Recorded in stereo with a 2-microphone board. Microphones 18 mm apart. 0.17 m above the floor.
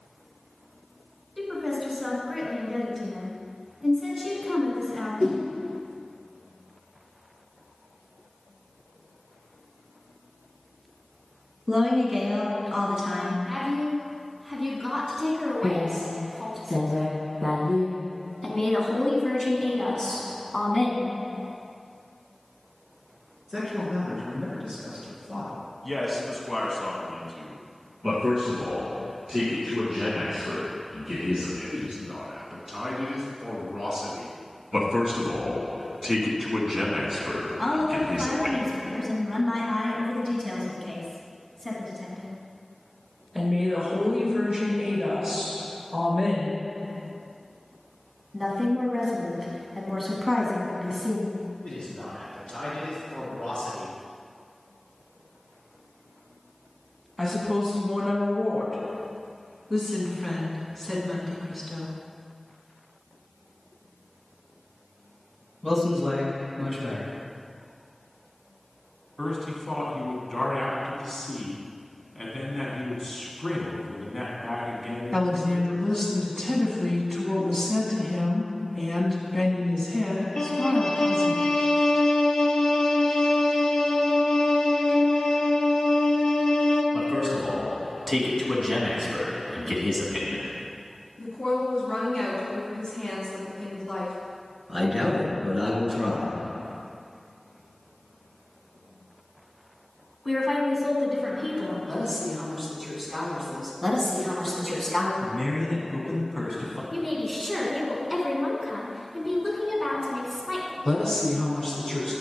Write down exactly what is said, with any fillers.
She professed herself greatly indebted to him, and said she'd come at this hour. Blowing a gale all the time. Have you, have you got to take her away? Yes, Caesar, that you. And may the Holy Virgin aid us. Amen. Sexual matters were never discussed with father. Yes, the squire saw it too. But first of all, take it to a gen expert and get his opinion. It is not appetite or ferocity. But first of all, take it to a gen expert I'll and get his opinion. And run my eye over the details of the case, said the detective. And may the Holy Virgin aid us. Amen. Nothing more resolute and more surprising than be seen. It is not appetite or ferocity. I suppose you want a reward. Listen, friend, said Monte Cristo. Wilson's leg, much better. First he thought he would dart out into the sea, and then that he would spring over the net back again. Alexander listened attentively to what was said to him, and, bending his head, smiled pleasantly. Take it to a gen expert and get his opinion. The coil was running out over his hands like a thing of life. I doubt it, but I will try. We are finally sold to different people. Let us see how much the church scours. Let us see how much the church scours. Mary had opened the purse to find. You may be sure that everyone will come and be looking about to make spite. Let us see how much the church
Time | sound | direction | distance
1.4 | a woman speaking | 10° right (ahead or behind) | 1.3 m
5.2 | a whoosh | 10° left (ahead or behind) | 2.5 m
11.7 | a woman speaking | 25° right (ahead or behind) | 1.5 m
13.4 | a woman speaking | 30° right (ahead or behind) | 1.2 m
15.6 | a woman speaking | centre (ahead or behind) | 1.7 m
18.4 | a woman speaking | 35° left (ahead or behind) | 1.3 m
23.5 | a man speaking | 40° right (ahead or behind) | 2 m
25.8 | a man speaking | 5° left (ahead or behind) | 1.2 m
28.0 | a man speaking | 35° right (ahead or behind) | 1.8 m
31.7 | a man speaking | 40° right (ahead or behind) | 1.9 m
34.7 | a man speaking | 35° right (ahead or behind) | 1.4 m
37.6 | a woman speaking | 15° left (ahead or behind) | 1.6 m
43.4 | a woman speaking | 50° right (ahead or behind) | 2.5 m
48.3 | a woman speaking | 10° right (ahead or behind) | 1.0 m
51.6 | a man speaking | 45° left (ahead or behind) | 2.5 m
57.2 | a woman speaking | centre (ahead or behind) | 1.1 m
59.7 | a woman speaking | 20° left (ahead or behind) | 1.9 m
65.6 | a man speaking | 15° right (ahead or behind) | 1.6 m
69.2 | a man speaking | 25° left (ahead or behind) | 1.4 m
75.1 | a woman speaking | 20° left (ahead or behind) | 1.0 m
80.4 | a violin | 40° left (ahead or behind) | 0.6 m
86.9 | a man speaking | 20° right (ahead or behind) | 1.6 m
91.2 | a woman speaking | 30° left (ahead or behind) | 1.9 m
94.7 | a man speaking | 20° right (ahead or behind) | 1.9 m
100.2 | a woman speaking | 5° right (ahead or behind) | 1.3 m
101.9 | a woman speaking | 15° right (ahead or behind) | 2.0 m
103.8 | a woman speaking | 15° left (ahead or behind) | 1.4 m
105.2 | a man speaking | 20° left (ahead or behind) | 1.4 m
106.9 | a woman speaking | 5° left (ahead or behind) | 1.5 m
110.8 | a woman speaking | 25° left (ahead or behind) | 1.2 m